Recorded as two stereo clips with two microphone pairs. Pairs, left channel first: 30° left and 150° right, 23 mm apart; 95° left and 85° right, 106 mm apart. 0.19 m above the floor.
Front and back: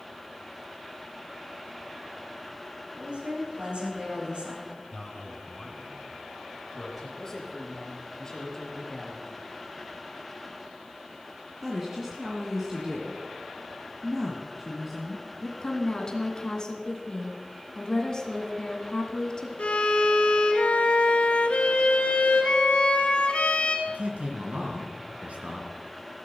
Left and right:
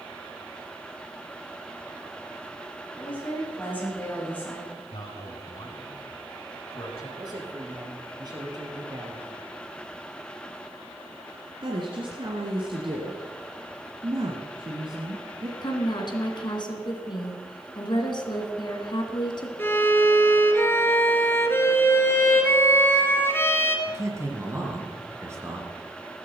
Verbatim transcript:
It was very pleasant. They always sang. Cos'è quello? Dicevo già di That is just how I used to do it. Now, Susan, you come now to my castle with me, and let us live there happily together. I can't take my mom, I thought.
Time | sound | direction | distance
2.9 | a woman speaking | 170° left | 8.5 m
4.9 | a man speaking | 115° left | 5.5 m
7.2 | a man speaking | 35° right | 3.5 m
11.6 | a woman speaking | 75° right | 2.0 m
15.6 | a woman speaking | 75° left | 2.5 m
19.6 | a violin | 30° left | 1.5 m
23.9 | a man speaking | 140° right | 3 m